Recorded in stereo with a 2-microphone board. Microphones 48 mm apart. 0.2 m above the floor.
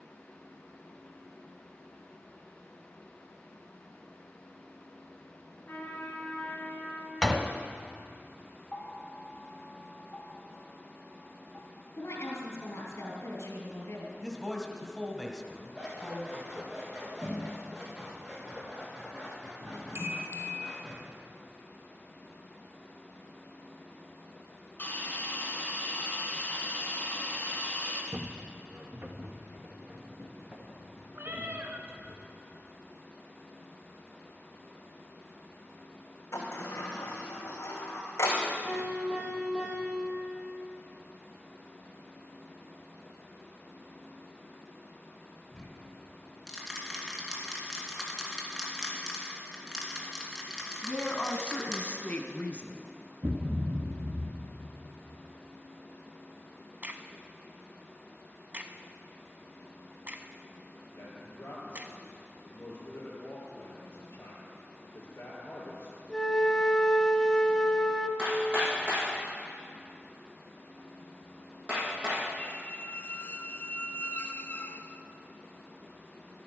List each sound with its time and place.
5.7 s a trumpet: 55° left (ahead or behind), 3.5 m
7.2 s a door slam: 5° left (ahead or behind), 0.8 m
8.7 s a bell: 20° left (ahead or behind), 1.3 m
12.0 s a woman speaking: 70° left (ahead or behind), 3 m
14.2 s a man speaking: centre (ahead or behind), 1.2 m
15.8 s scissors: 10° right (ahead or behind), 5 m
19.9 s a chime: 70° right (ahead or behind), 1.3 m
24.8 s a hiss: 35° left (ahead or behind), 1.8 m
28.1 s footsteps: 60° right (ahead or behind), 0.8 m; by 32.1 s 40° right (ahead or behind), 3.5 m
31.1 s a cat meowing: 55° right (ahead or behind), 1.3 m
36.3 s a sliding door: 80° left, 3 m
38.6 s a piano: 15° left (ahead or behind), 5.5 m
45.5 s ticking: centre (ahead or behind), 2.5 m
50.8 s a woman speaking: 40° left (ahead or behind), 1.3 m
53.2 s a thud: 55° right (ahead or behind), 1.2 m
56.8 s a crack: 40° right (ahead or behind), 0.6 m
60.9 s a man speaking: 55° left (ahead or behind), 3.5 m
66.1 s a flute: 15° left (ahead or behind), 0.7 m
68.2 s hammering: 25° right (ahead or behind), 5 m
72.4 s a squeak: 40° left (ahead or behind), 0.5 m